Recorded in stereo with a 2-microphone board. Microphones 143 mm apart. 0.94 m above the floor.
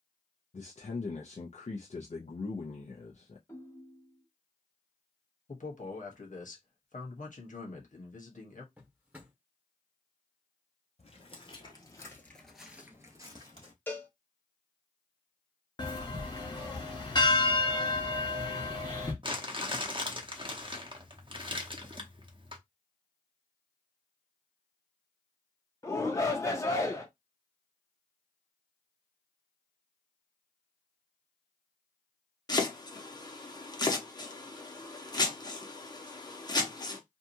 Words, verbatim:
This tenderness increased as they grew in years. Popopo, after this, found much enjoyment in visiting every...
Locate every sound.
0.5 s a man speaking: 55° left (ahead or behind), 0.6 m
3.5 s a ringtone: 20° left (ahead or behind), 1.4 m
5.5 s a man speaking: 65° left (ahead or behind), 1.1 m
8.8 s a drawer: 10° right (ahead or behind), 0.9 m
11.0 s footsteps: 45° left (ahead or behind), 1.3 m; by 13.7 s 40° right (ahead or behind), 1.2 m
13.9 s a cowbell: 15° left (ahead or behind), 0.6 m
15.8 s a bell: 30° left (ahead or behind), 0.9 m
19.2 s crumpling: 35° right (ahead or behind), 0.6 m
25.8 s a shout: 20° left (ahead or behind), 0.6 m
32.5 s chopping: 30° left (ahead or behind), 0.6 m